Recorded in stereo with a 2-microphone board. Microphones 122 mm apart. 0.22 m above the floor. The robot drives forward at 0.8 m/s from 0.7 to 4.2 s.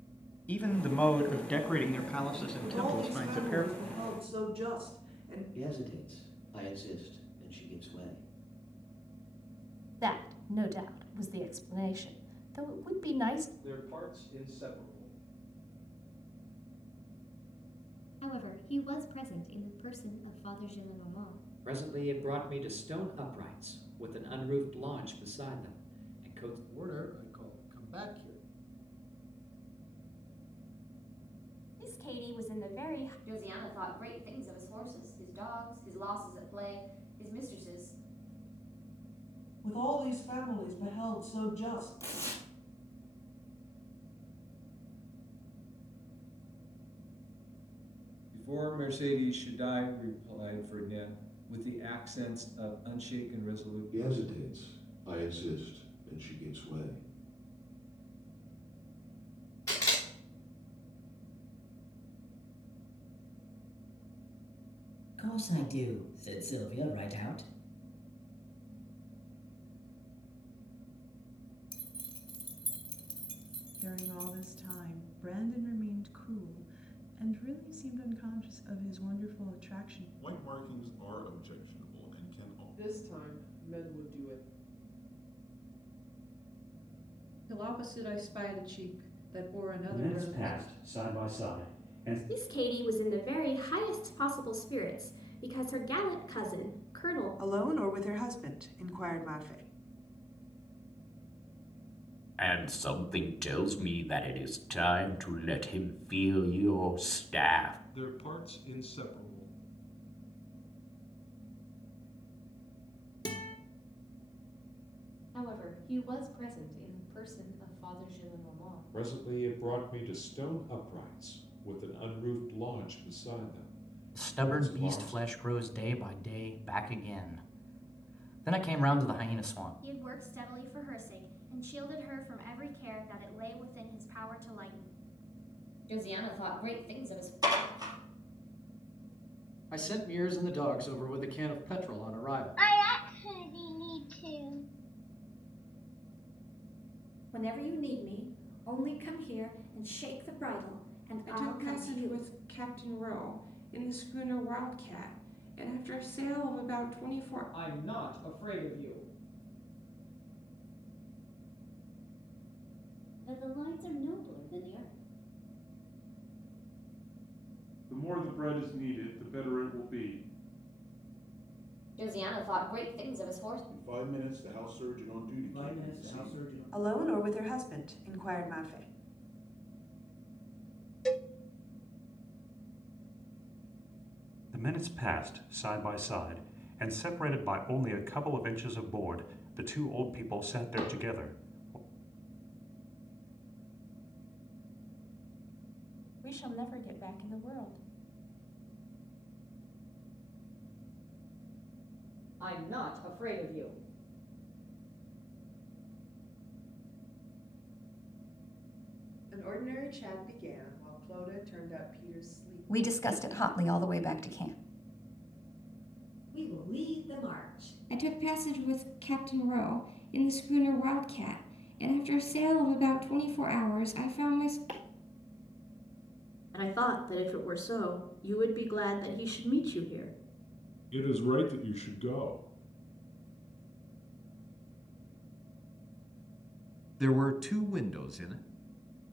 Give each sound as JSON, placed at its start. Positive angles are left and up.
{"t": 0.5, "sound": "a man speaking", "side_deg": 15, "distance_m": 1.0}
{"t": 2.6, "sound": "a woman speaking", "side_deg": -60, "distance_m": 2.0}
{"t": 5.5, "sound": "a man speaking", "side_deg": 10, "distance_m": 6.0}
{"t": 10.0, "sound": "a woman speaking", "side_deg": -25, "distance_m": 1.2}
{"t": 13.6, "sound": "a man speaking", "side_deg": -35, "distance_m": 5.5}
{"t": 18.2, "sound": "a woman speaking", "side_deg": 60, "distance_m": 2.0}
{"t": 21.6, "sound": "a man speaking", "side_deg": -60, "distance_m": 3.0}
{"t": 26.7, "sound": "a man speaking", "side_deg": -50, "distance_m": 1.7}
{"t": 31.8, "sound": "a woman speaking", "side_deg": 20, "distance_m": 1.4}
{"t": 33.3, "sound": "a woman speaking", "side_deg": -20, "distance_m": 2.5}
{"t": 39.6, "sound": "a woman speaking", "side_deg": 55, "distance_m": 5.0}
{"t": 42.0, "sound": "tearing paper", "side_deg": -25, "distance_m": 2.5}
{"t": 48.3, "sound": "a man speaking", "side_deg": -65, "distance_m": 3.0}
{"t": 53.9, "sound": "a man speaking", "side_deg": -35, "distance_m": 5.0}
{"t": 59.7, "sound": "a camera shutter", "side_deg": 25, "distance_m": 5.5}
{"t": 65.2, "sound": "a man speaking", "side_deg": 55, "distance_m": 3.0}
{"t": 71.7, "sound": "keys jangling", "side_deg": 40, "distance_m": 1.4}
{"t": 73.8, "sound": "a woman speaking", "side_deg": -10, "distance_m": 1.3}
{"t": 80.2, "sound": "a man speaking", "side_deg": 40, "distance_m": 2.5}
{"t": 82.8, "sound": "a woman speaking", "side_deg": -15, "distance_m": 4.0}
{"t": 87.5, "sound": "a woman speaking", "side_deg": -35, "distance_m": 3.5}
{"t": 89.9, "sound": "a man speaking", "side_deg": -25, "distance_m": 4.5}
{"t": 92.3, "sound": "a woman speaking", "side_deg": 30, "distance_m": 2.5}
{"t": 97.4, "sound": "a woman speaking", "side_deg": -10, "distance_m": 1.6}
{"t": 102.4, "sound": "a man speaking", "side_deg": 5, "distance_m": 1.5}
{"t": 107.9, "sound": "a man speaking", "side_deg": 55, "distance_m": 1.7}
{"t": 113.2, "sound": "a guitar", "side_deg": 35, "distance_m": 1.6}
{"t": 115.3, "sound": "a woman speaking", "side_deg": 0, "distance_m": 7.0}
{"t": 118.9, "sound": "a man speaking", "side_deg": 30, "distance_m": 4.0}
{"t": 124.2, "sound": "a man speaking", "side_deg": 5, "distance_m": 1.1}
{"t": 129.8, "sound": "a woman speaking", "side_deg": -20, "distance_m": 2.5}
{"t": 135.9, "sound": "a woman speaking", "side_deg": 50, "distance_m": 3.5}
{"t": 137.4, "sound": "dishes clattering", "side_deg": -30, "distance_m": 3.0}
{"t": 139.7, "sound": "a man speaking", "side_deg": 10, "distance_m": 2.0}
{"t": 142.6, "sound": "a child speaking", "side_deg": 10, "distance_m": 0.7}
{"t": 147.3, "sound": "a woman speaking", "side_deg": 20, "distance_m": 3.5}
{"t": 151.3, "sound": "a woman speaking", "side_deg": 20, "distance_m": 3.5}
{"t": 157.5, "sound": "a woman speaking", "side_deg": 45, "distance_m": 2.5}
{"t": 163.2, "sound": "a woman speaking", "side_deg": 15, "distance_m": 7.5}
{"t": 167.9, "sound": "a man speaking", "side_deg": 0, "distance_m": 3.0}
{"t": 172.0, "sound": "a woman speaking", "side_deg": -10, "distance_m": 6.5}
{"t": 173.7, "sound": "a man speaking", "side_deg": -65, "distance_m": 3.0}
{"t": 175.4, "sound": "a man speaking", "side_deg": 60, "distance_m": 2.5}
{"t": 176.7, "sound": "a woman speaking", "side_deg": -5, "distance_m": 1.5}
{"t": 181.1, "sound": "a cowbell", "side_deg": 5, "distance_m": 0.5}
{"t": 184.5, "sound": "a man speaking", "side_deg": -20, "distance_m": 1.2}
{"t": 190.8, "sound": "a cupboard door", "side_deg": -30, "distance_m": 4.5}
{"t": 196.2, "sound": "a woman speaking", "side_deg": 20, "distance_m": 1.2}
{"t": 202.4, "sound": "a woman speaking", "side_deg": -15, "distance_m": 7.0}
{"t": 209.3, "sound": "a woman speaking", "side_deg": -5, "distance_m": 5.0}
{"t": 212.7, "sound": "a woman speaking", "side_deg": 25, "distance_m": 1.0}
{"t": 216.3, "sound": "a woman speaking", "side_deg": 45, "distance_m": 3.0}
{"t": 217.9, "sound": "a woman speaking", "side_deg": 55, "distance_m": 1.9}
{"t": 224.7, "sound": "chopping", "side_deg": -70, "distance_m": 3.5}
{"t": 226.5, "sound": "a woman speaking", "side_deg": 25, "distance_m": 2.0}
{"t": 230.9, "sound": "a man speaking", "side_deg": 60, "distance_m": 2.5}
{"t": 237.0, "sound": "a man speaking", "side_deg": -5, "distance_m": 1.0}